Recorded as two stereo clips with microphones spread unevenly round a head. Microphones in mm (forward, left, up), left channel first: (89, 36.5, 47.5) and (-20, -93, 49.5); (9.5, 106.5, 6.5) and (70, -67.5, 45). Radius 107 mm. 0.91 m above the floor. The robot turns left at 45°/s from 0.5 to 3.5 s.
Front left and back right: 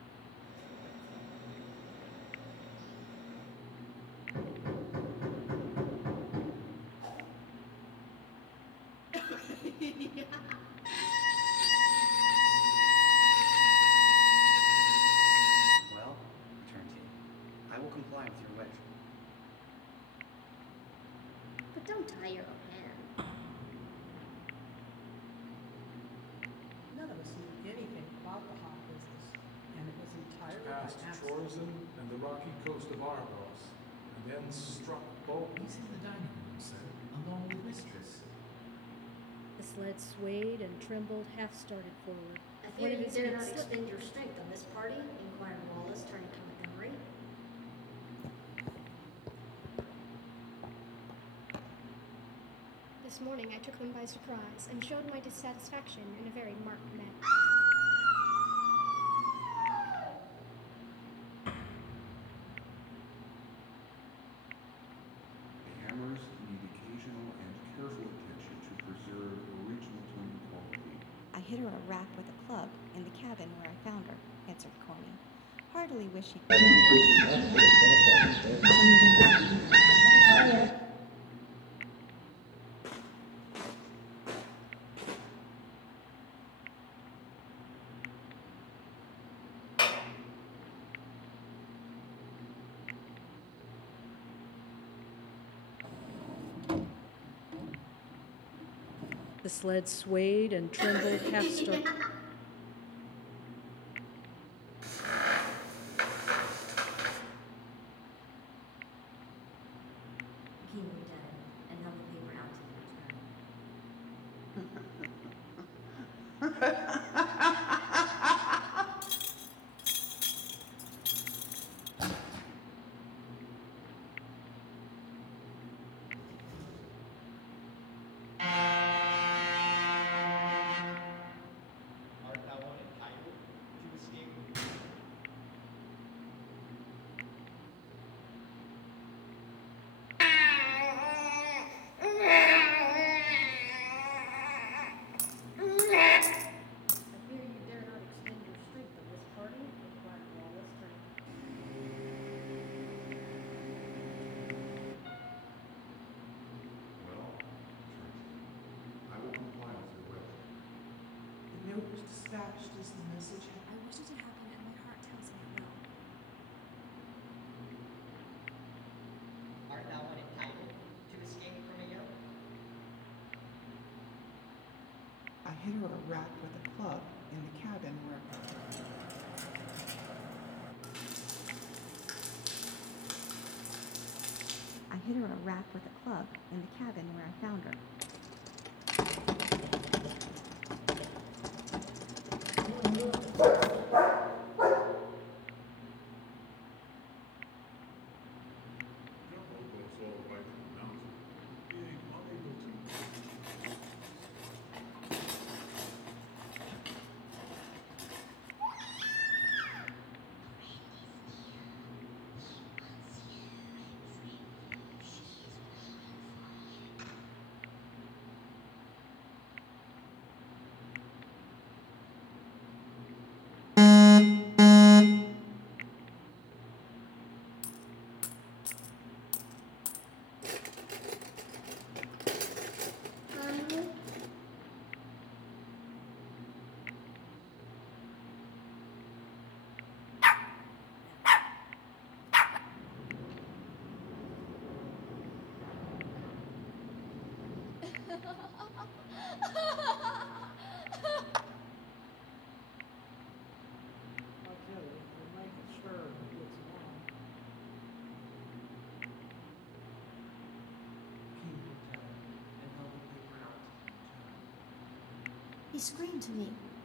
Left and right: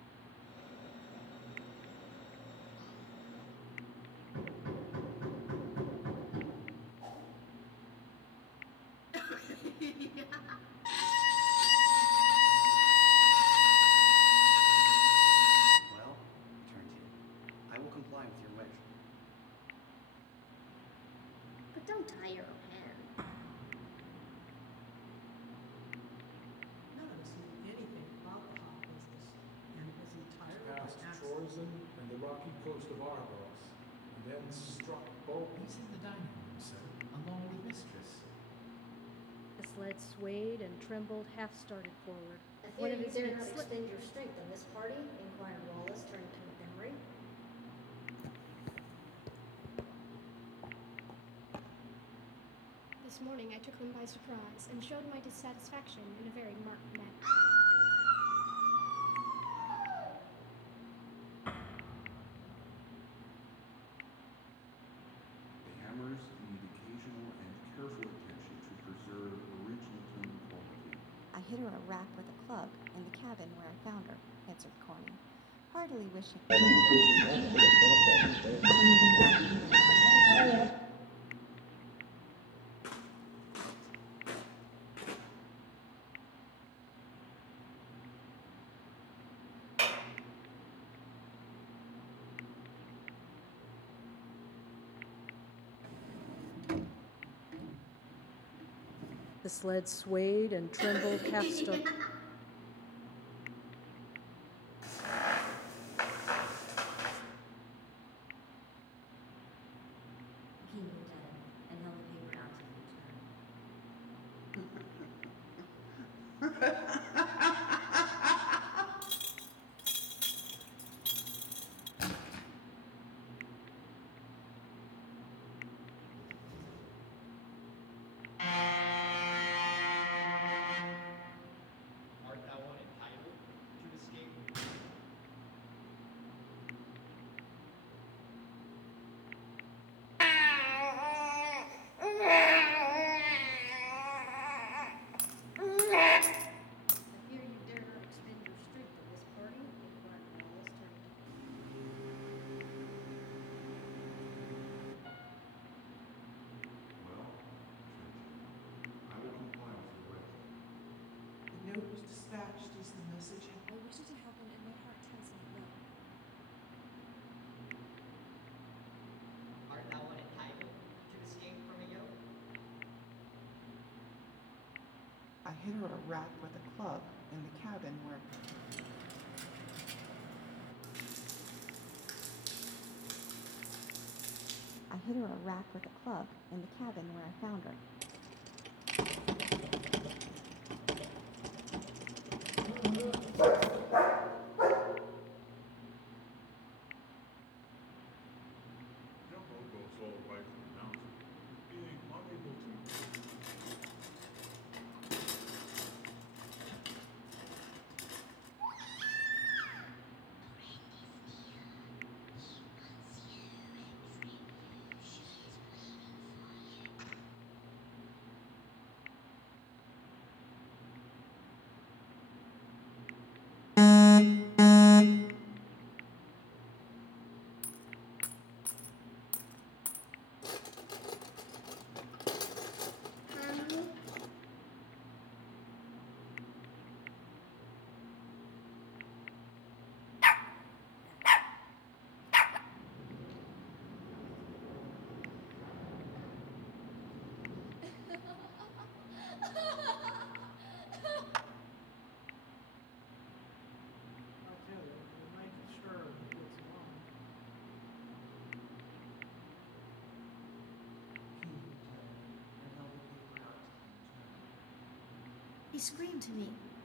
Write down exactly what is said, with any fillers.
Well, Eternity, I will comply with your wish. But don't tie your own hand. None of us knew anything about the hog business, and it was entirely by accident. Past Trorzan and the rocky coast of Argos, and then struck both. He's in the dining room, sir, along with Mistress. The sled swayed and trembled, half started forward. I fear you dare not expend your strength on this party, inquired Wallace, turning to Montgomery. This morning I took them by surprise and showed my dissatisfaction in a very marked manner. The hammers need occasional and careful attention to preserve original tone quality. I hit her a rap with a club in the cabin where I found her, answered Corny, heartily wishing... The sled swayed and trembled, half started. He looked at it and held the paper out to the dispatched as the message had. I wish it to happen, and my heart tells me no. Art thou unentitled to escape from a yoke? I hit her a rap with a club in the cabin where... I hit her a rap with a club in the cabin where I found her. He screamed to me.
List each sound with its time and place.
4.3 s hammering: 100° right, 4.5 m
7.0 s a whoosh: 135° right, 6 m
9.1 s laughter: 105° left, 2.5 m
10.8 s a violin: 100° left, 0.7 m
15.9 s a man speaking: 115° right, 2.5 m
21.7 s a woman speaking: 85° left, 1.9 m
23.2 s an explosion: 150° right, 0.7 m
26.9 s a woman speaking: 95° right, 3.5 m
30.4 s a man speaking: 130° right, 4 m
35.6 s a man speaking: straight behind, 5.5 m
39.6 s a woman speaking: 175° right, 0.7 m
42.6 s a woman speaking: 145° right, 3.5 m
48.2 s footsteps: 95° left, 1.1 m; by 51.7 s 165° right, 1.8 m
53.0 s a woman speaking: 125° right, 1.1 m
57.2 s a scream: 140° right, 5 m
61.5 s an explosion: 20° left, 1.0 m
65.7 s a man speaking: straight behind, 2.5 m
71.3 s a woman speaking: straight ahead, 1.2 m
76.5 s a scream: 130° right, 1.1 m
82.8 s footsteps: 125° left, 2.5 m; by 85.2 s 170° left, 3 m
89.8 s a clap: 15° right, 2.5 m
95.8 s a sliding door: 75° right, 0.6 m
99.4 s a woman speaking: 55° left, 0.6 m
100.8 s laughter: 120° right, 5.5 m
104.8 s a crack: 170° right, 2.5 m
110.6 s a woman speaking: 130° right, 9 m
114.6 s laughter: 135° left, 1.8 m
119.0 s a clink: 25° left, 2.5 m
122.0 s a splash: 160° left, 3 m
126.2 s a cupboard door: 140° right, 4.5 m
128.4 s a car horn: 170° left, 3.5 m
132.2 s a man speaking: 170° left, 6 m
134.5 s a gunshot: 110° right, 4.5 m
140.2 s a baby crying: 35° left, 3 m
145.2 s a dropped coin: 95° right, 0.7 m
147.1 s a woman speaking: 150° left, 1.8 m
151.3 s a microwave: 90° right, 1.5 m
155.1 s a piano: 50° left, 3 m
157.0 s a man speaking: 160° right, 7.5 m
161.5 s a woman speaking: 165° right, 8 m
163.7 s a woman speaking: 140° right, 1.8 m
169.7 s a man speaking: 100° right, 6.5 m
175.4 s a woman speaking: 20° left, 2.0 m
178.3 s a dropped coin: 55° right, 1.7 m
180.8 s dripping: 45° right, 1.7 m
184.9 s a woman speaking: 45° left, 0.8 m
188.0 s a rattle: 25° right, 1.7 m
192.7 s a dog barking: 165° left, 9 m
199.3 s a man speaking: 165° right, 4.5 m
202.9 s a drawer: 145° left, 2 m
208.6 s a baby crying: 85° right, 3 m
210.4 s whispering: 155° left, 4 m
217.0 s snoring: 175° right, 8 m
223.8 s an alarm: 165° left, 1.2 m
227.6 s a dropped coin: 15° left, 0.6 m
230.4 s a drawer: 175° right, 0.6 m
233.3 s a child speaking: 165° left, 1.1 m
240.2 s a dog barking: 60° left, 0.5 m
242.7 s snoring: 155° left, 9.5 m
247.8 s laughter: 35° right, 1.3 m
251.3 s a clap: 65° right, 0.7 m
254.4 s a man speaking: 125° left, 2.5 m
261.3 s a woman speaking: 135° right, 8.5 m
265.7 s a woman speaking: 120° left, 1.5 m